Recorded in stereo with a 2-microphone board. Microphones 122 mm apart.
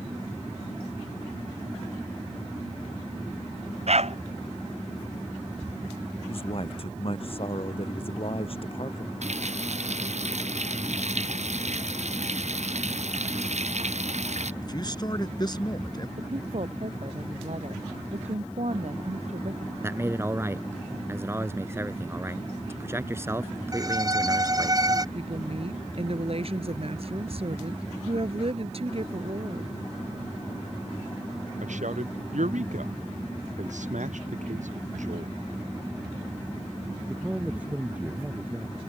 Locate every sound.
3.9 s a dog barking: 60° right (ahead or behind)
6.3 s a man speaking: 50° left (ahead or behind)
9.2 s a running tap: 65° right (ahead or behind)
14.6 s a man speaking: 35° left (ahead or behind)
16.2 s a woman speaking: 65° right (ahead or behind)
19.8 s a man speaking: 20° right (ahead or behind)
23.7 s a violin: 30° right (ahead or behind)
25.1 s a woman speaking: 55° right (ahead or behind)
31.6 s a man speaking: 80° right
37.1 s a man speaking: 10° right (ahead or behind)